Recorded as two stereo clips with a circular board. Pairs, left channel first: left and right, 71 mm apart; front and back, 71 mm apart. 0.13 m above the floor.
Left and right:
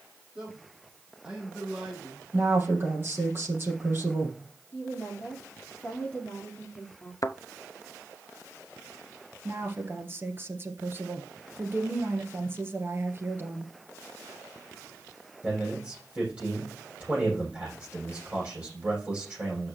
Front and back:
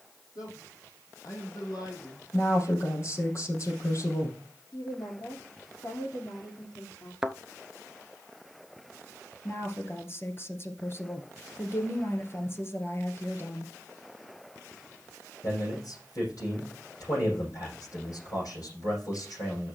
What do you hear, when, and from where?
0.3 s a man speaking: 10° right, 5.5 m; by 2.2 s 5° right, 4 m
2.3 s a woman speaking: 35° right, 4.5 m
4.7 s a woman speaking: 25° left, 4 m
7.2 s a thud: 105° left, 0.6 m
9.4 s a woman speaking: 40° right, 2 m
15.4 s a man speaking: 20° right, 6 m